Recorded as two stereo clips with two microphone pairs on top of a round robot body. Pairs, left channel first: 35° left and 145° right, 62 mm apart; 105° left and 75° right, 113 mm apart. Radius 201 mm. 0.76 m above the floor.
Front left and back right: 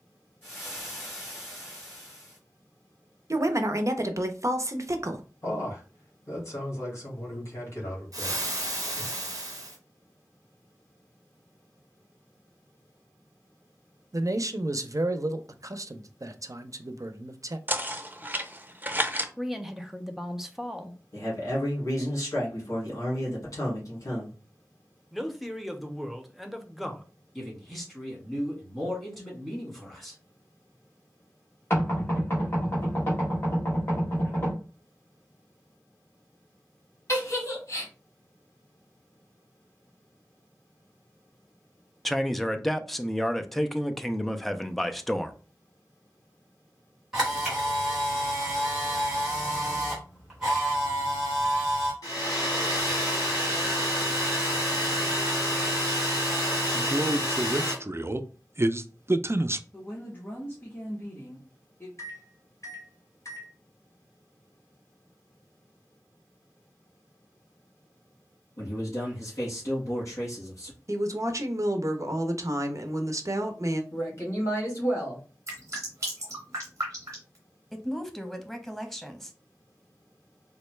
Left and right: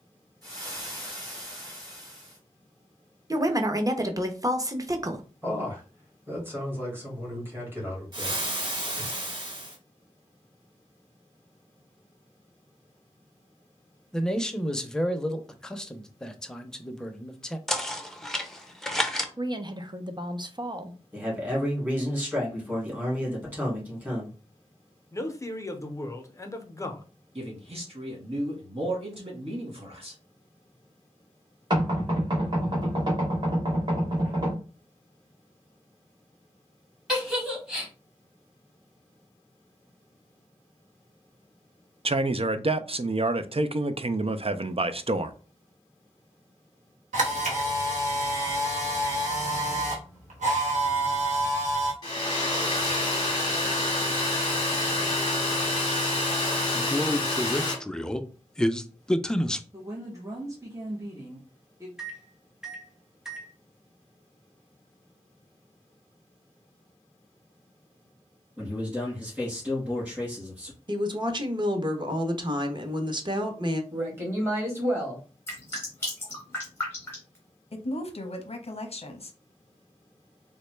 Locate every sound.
0.4 s frying: 20° right, 2.5 m
3.3 s a woman speaking: 125° right, 0.7 m
5.4 s a man speaking: 5° right, 2.0 m
8.1 s frying: 120° right, 1.2 m
14.1 s a man speaking: 165° right, 0.6 m
17.7 s knocking: 160° right, 0.8 m
19.4 s a woman speaking: 70° right, 0.7 m
21.1 s a man speaking: straight ahead, 2 m
25.1 s a man speaking: 135° left, 0.9 m
27.4 s a man speaking: 45° right, 2 m
31.7 s knocking: 20° right, 1.4 m
37.1 s a giggle: 10° left, 1.6 m
42.0 s a man speaking: 55° right, 0.5 m
47.1 s a camera shutter: 60° right, 0.8 m
52.0 s a hair dryer: 50° left, 0.7 m
56.7 s a man speaking: 165° right, 0.5 m
59.7 s a woman speaking: 20° right, 1.2 m
62.0 s a microwave: 10° left, 1.1 m
68.6 s a man speaking: 5° left, 2.5 m
70.9 s a woman speaking: 115° right, 0.8 m
73.9 s a woman speaking: 10° right, 2.5 m
75.5 s dripping: straight behind, 0.6 m
77.7 s a woman speaking: 125° left, 0.9 m